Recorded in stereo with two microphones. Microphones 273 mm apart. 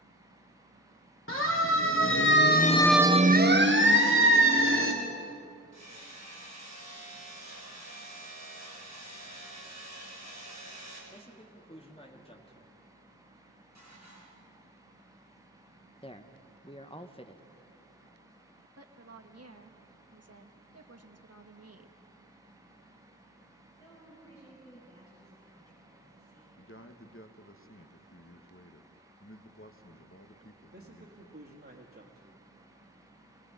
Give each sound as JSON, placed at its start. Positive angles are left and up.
{"t": 1.3, "sound": "a siren", "side_deg": 50, "distance_m": 2.0}
{"t": 5.7, "sound": "hammering", "side_deg": -85, "distance_m": 5.5}
{"t": 11.1, "sound": "a man speaking", "side_deg": 20, "distance_m": 2.0}
{"t": 13.8, "sound": "dishes clattering", "side_deg": -85, "distance_m": 6.5}
{"t": 16.0, "sound": "a man speaking", "side_deg": 20, "distance_m": 1.0}
{"t": 18.8, "sound": "a woman speaking", "side_deg": -65, "distance_m": 1.3}
{"t": 23.8, "sound": "a woman speaking", "side_deg": 10, "distance_m": 6.0}
{"t": 26.6, "sound": "a man speaking", "side_deg": 50, "distance_m": 1.2}
{"t": 30.7, "sound": "a man speaking", "side_deg": -50, "distance_m": 2.0}